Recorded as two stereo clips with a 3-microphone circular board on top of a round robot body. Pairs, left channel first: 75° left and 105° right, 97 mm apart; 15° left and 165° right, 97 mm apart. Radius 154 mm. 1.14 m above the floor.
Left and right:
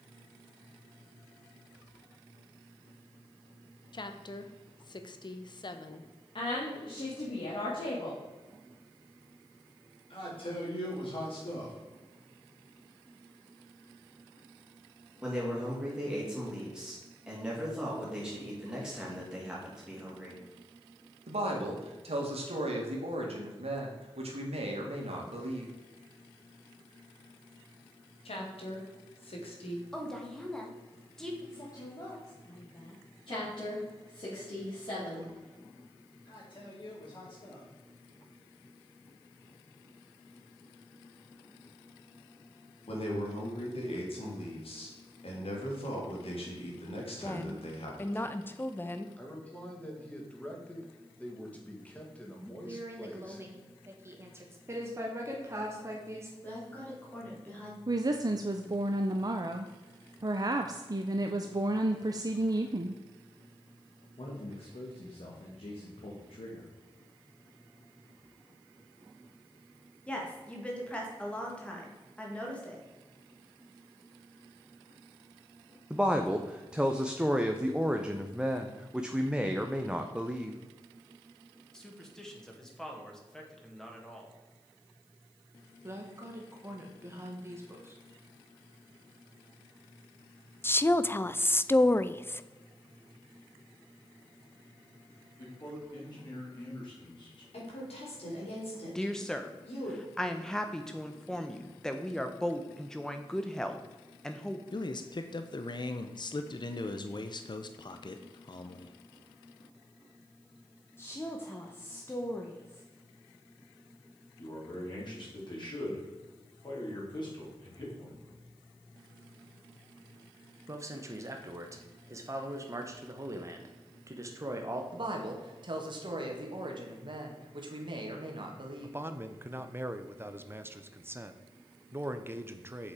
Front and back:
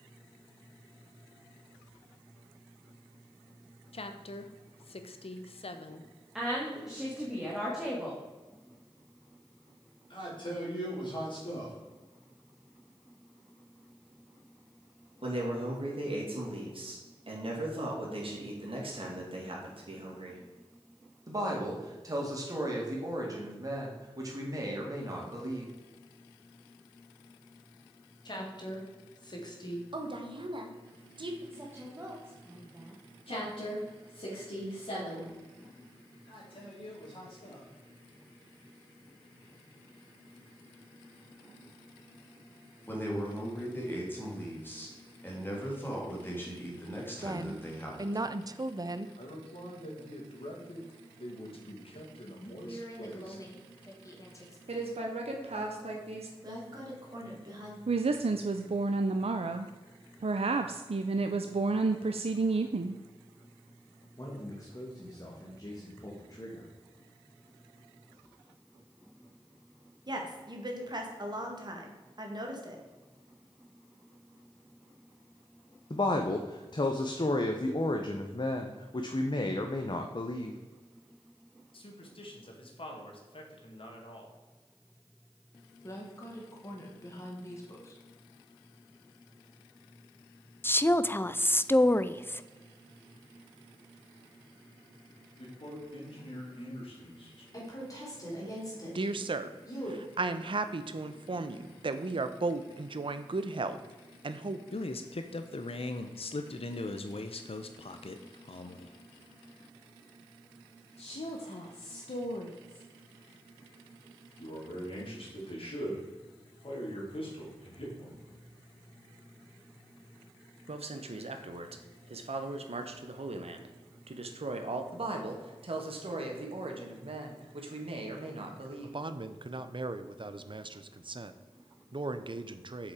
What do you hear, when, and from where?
3.9 s a woman speaking: 35° left, 0.9 m
6.3 s a woman speaking: 110° left, 1.9 m
10.1 s a man speaking: 50° left, 3.5 m
15.2 s a man speaking: 170° left, 3 m
21.3 s a woman speaking: 110° right, 2.0 m
28.2 s a woman speaking: 60° left, 2 m
29.9 s a woman speaking: 160° left, 1.5 m
31.4 s a woman speaking: 125° left, 1.5 m
33.3 s a woman speaking: 40° left, 3 m
36.2 s a man speaking: 40° left, 4 m
42.9 s a man speaking: 85° left, 3 m
47.2 s a woman speaking: 145° left, 0.6 m
49.2 s a man speaking: straight ahead, 2.5 m
52.6 s a woman speaking: 45° right, 1.9 m
54.7 s a woman speaking: 170° right, 1.9 m
56.4 s a woman speaking: 145° left, 3.5 m
57.9 s a woman speaking: 155° right, 0.5 m
64.2 s a man speaking: 70° left, 1.7 m
70.1 s a woman speaking: 150° left, 2.0 m
75.9 s a woman speaking: 25° right, 0.7 m
81.7 s a man speaking: 10° right, 1.8 m
85.8 s a woman speaking: 45° right, 1.8 m
90.6 s a woman speaking: 45° left, 0.6 m
95.4 s a man speaking: 35° left, 3.5 m
97.5 s a woman speaking: 70° left, 4 m
99.0 s a woman speaking: 160° left, 0.6 m
104.7 s a man speaking: 35° left, 0.6 m
111.0 s a woman speaking: 5° left, 1.0 m
114.4 s a man speaking: 35° left, 3.5 m
120.7 s a man speaking: 165° right, 1.0 m
124.9 s a woman speaking: 145° right, 1.6 m
128.8 s a man speaking: 165° right, 0.8 m